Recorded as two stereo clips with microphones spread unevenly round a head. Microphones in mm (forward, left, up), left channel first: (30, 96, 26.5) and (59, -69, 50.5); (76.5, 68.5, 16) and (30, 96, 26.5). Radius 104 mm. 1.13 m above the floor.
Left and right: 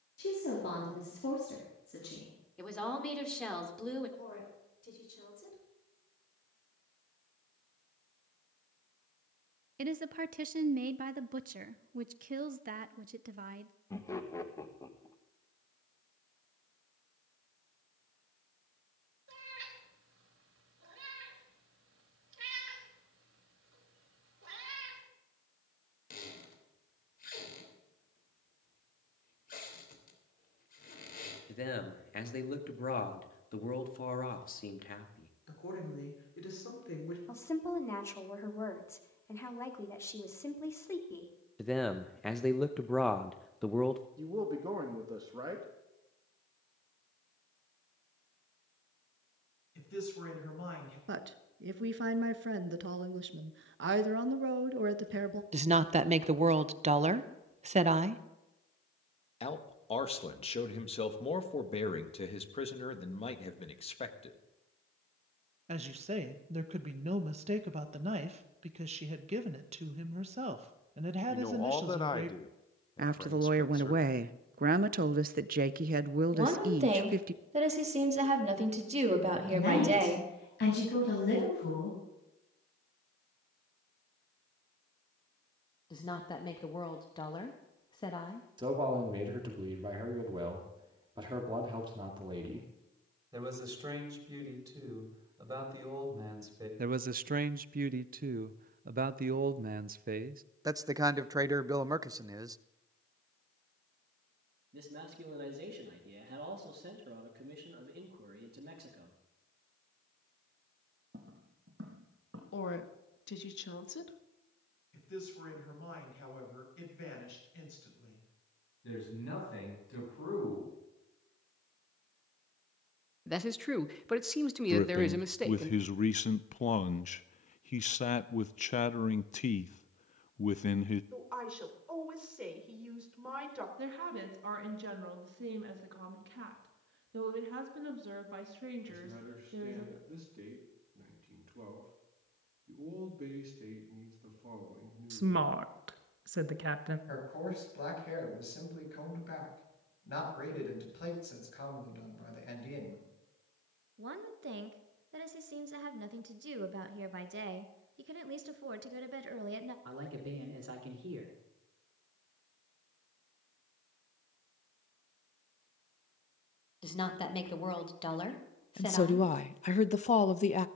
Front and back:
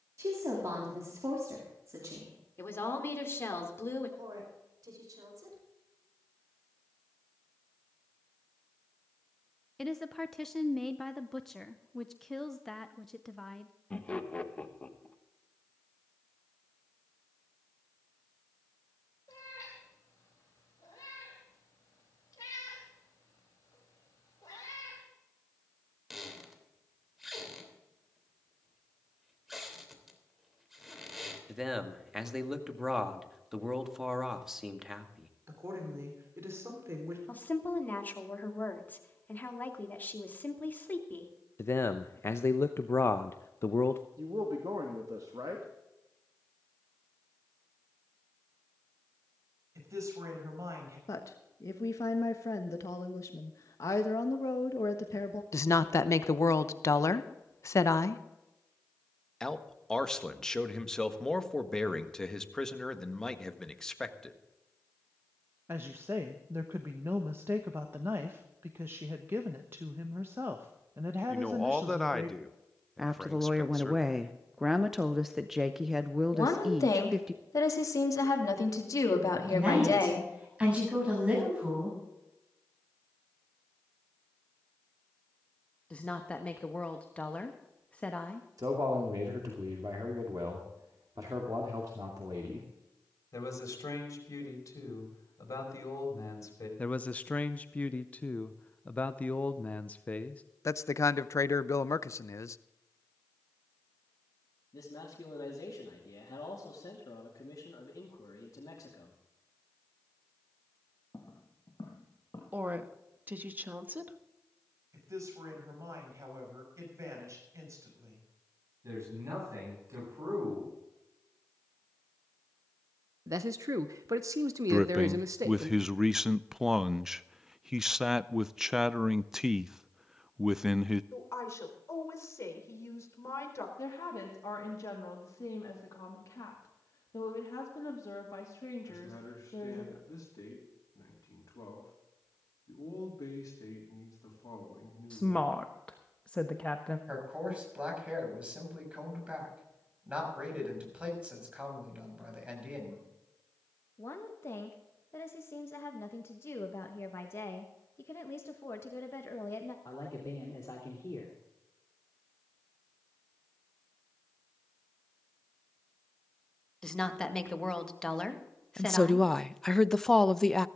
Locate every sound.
0.2 s a woman speaking: 120° left, 3 m
2.6 s a woman speaking: 15° left, 3 m
4.2 s a woman speaking: 150° left, 4.5 m
9.8 s a woman speaking: 100° right, 0.6 m
13.9 s laughter: 30° left, 1.7 m
19.3 s a cat meowing: 95° right, 2.5 m
26.1 s a squeak: 65° left, 3.5 m
31.5 s a man speaking: 65° left, 2 m
35.5 s a woman speaking: 115° left, 4 m
37.3 s a woman speaking: 25° left, 2.5 m
41.6 s a man speaking: 10° left, 0.7 m
44.2 s a man speaking: 150° right, 1.8 m
49.8 s a man speaking: 130° left, 6 m
51.1 s a woman speaking: 70° right, 1.1 m
55.5 s a woman speaking: 30° right, 0.8 m
59.4 s a man speaking: 50° left, 1.6 m
65.7 s a woman speaking: 140° right, 0.9 m
71.3 s a man speaking: 45° left, 1.1 m
73.0 s a woman speaking: 120° right, 0.5 m
76.3 s a woman speaking: 30° right, 2.5 m
79.5 s a woman speaking: 80° left, 8 m
85.9 s a woman speaking: 35° left, 1.4 m
88.6 s a man speaking: 150° right, 2 m
93.3 s a man speaking: 10° right, 5 m
96.8 s a man speaking: 70° right, 0.6 m
100.7 s a man speaking: 10° right, 0.7 m
104.7 s a man speaking: 50° right, 2.5 m
111.1 s footsteps: 100° right, 1.8 m
112.5 s a woman speaking: 90° left, 1.4 m
114.9 s a man speaking: 125° left, 6.5 m
118.8 s a man speaking: 125° left, 9.5 m
123.3 s a man speaking: 170° right, 0.6 m
124.7 s a man speaking: 60° left, 0.5 m
131.1 s a woman speaking: 5° left, 3.5 m
133.8 s a woman speaking: 70° right, 2.5 m
138.9 s a man speaking: 35° right, 3 m
145.1 s a woman speaking: 115° right, 0.8 m
147.1 s a man speaking: 80° left, 6.5 m
154.0 s a woman speaking: 75° right, 1.4 m
159.8 s a man speaking: 90° right, 2.5 m
166.8 s a woman speaking: 45° left, 1.9 m
168.8 s a woman speaking: 50° left, 0.7 m